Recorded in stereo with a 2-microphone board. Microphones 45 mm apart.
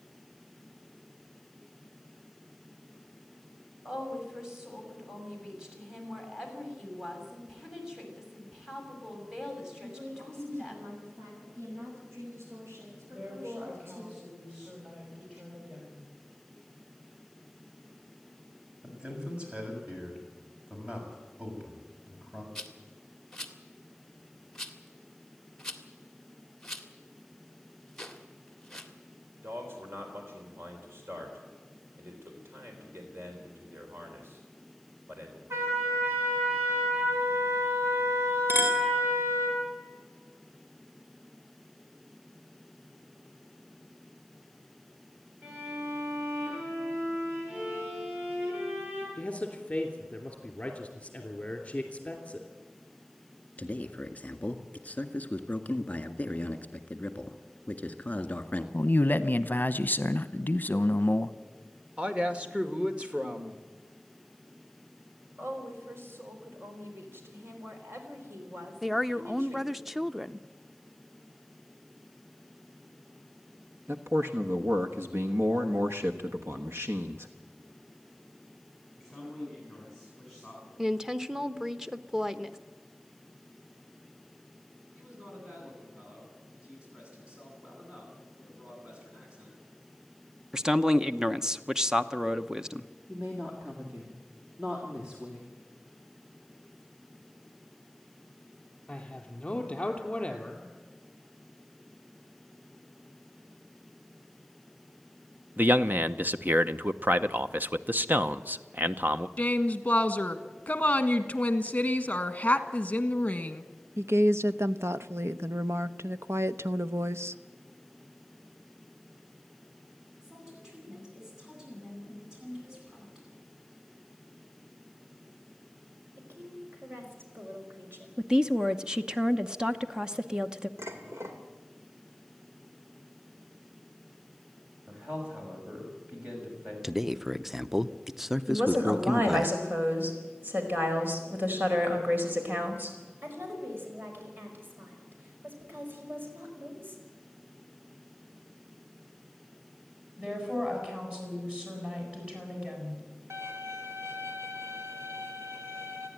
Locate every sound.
3.9 s a woman speaking: 10° right (ahead or behind), 6.5 m
9.8 s a woman speaking: 80° right, 8.5 m
13.1 s a woman speaking: 40° right (ahead or behind), 5.5 m
18.8 s a man speaking: 20° right (ahead or behind), 6.5 m
22.6 s a rattle: 10° left (ahead or behind), 1.9 m
29.4 s a man speaking: 65° right (ahead or behind), 4 m
35.5 s a trumpet: 70° right (ahead or behind), 8.5 m
38.5 s a clink: 60° right (ahead or behind), 3.5 m
45.4 s a violin: 45° right (ahead or behind), 8.5 m
49.2 s a man speaking: 25° left (ahead or behind), 3 m
53.6 s a man speaking: 35° left (ahead or behind), 1.8 m
58.7 s a man speaking: 45° left (ahead or behind), 0.9 m
62.0 s a woman speaking: 25° right (ahead or behind), 1.9 m
65.4 s a woman speaking: 65° right (ahead or behind), 4.5 m
68.8 s a woman speaking: 5° right (ahead or behind), 0.6 m
73.9 s a man speaking: 70° right (ahead or behind), 1.2 m
79.0 s a man speaking: centre (ahead or behind), 7.5 m
80.8 s a woman speaking: 15° right (ahead or behind), 1.0 m
85.0 s a man speaking: 25° right (ahead or behind), 9.5 m
90.5 s a man speaking: 10° right (ahead or behind), 0.8 m
93.1 s a woman speaking: 20° right (ahead or behind), 3 m
98.9 s a man speaking: 25° left (ahead or behind), 3.5 m
105.6 s a man speaking: 40° right (ahead or behind), 0.8 m
109.4 s a woman speaking: 35° left (ahead or behind), 1.6 m
114.0 s a woman speaking: 75° right (ahead or behind), 0.8 m
120.2 s a woman speaking: 10° right (ahead or behind), 9.5 m
126.2 s a woman speaking: 60° right (ahead or behind), 5 m
128.2 s a woman speaking: 15° right (ahead or behind), 0.8 m
130.8 s dishes clattering: 75° right (ahead or behind), 2.5 m
134.9 s a man speaking: 30° right (ahead or behind), 7 m
136.8 s a man speaking: 5° right (ahead or behind), 0.6 m
138.5 s a woman speaking: 45° right (ahead or behind), 4.5 m
143.2 s a woman speaking: 55° right (ahead or behind), 5 m
150.2 s a woman speaking: 35° right (ahead or behind), 8 m
153.3 s a violin: 75° right (ahead or behind), 3.5 m